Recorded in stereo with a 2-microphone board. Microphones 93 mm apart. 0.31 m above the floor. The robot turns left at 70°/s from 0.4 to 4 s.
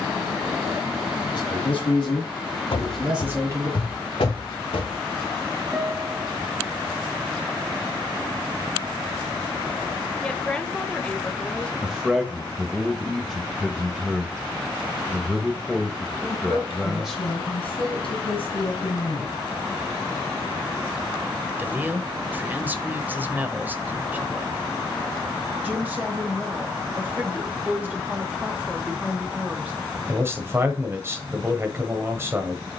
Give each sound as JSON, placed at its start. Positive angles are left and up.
{"t": 1.2, "sound": "a man speaking", "azimuth_deg": 125, "distance_m": 2.5}
{"t": 2.7, "sound": "running footsteps", "side_deg": 70, "distance_m": 1.1}
{"t": 5.7, "sound": "a guitar", "side_deg": -25, "distance_m": 1.7}
{"t": 10.2, "sound": "a woman speaking", "side_deg": 10, "distance_m": 0.9}
{"t": 11.8, "sound": "a man speaking", "side_deg": -5, "distance_m": 1.1}
{"t": 16.3, "sound": "a woman speaking", "side_deg": 75, "distance_m": 3.0}
{"t": 21.6, "sound": "a man speaking", "side_deg": -20, "distance_m": 0.9}
{"t": 25.6, "sound": "a woman speaking", "side_deg": -20, "distance_m": 1.3}
{"t": 30.1, "sound": "a man speaking", "side_deg": -25, "distance_m": 1.2}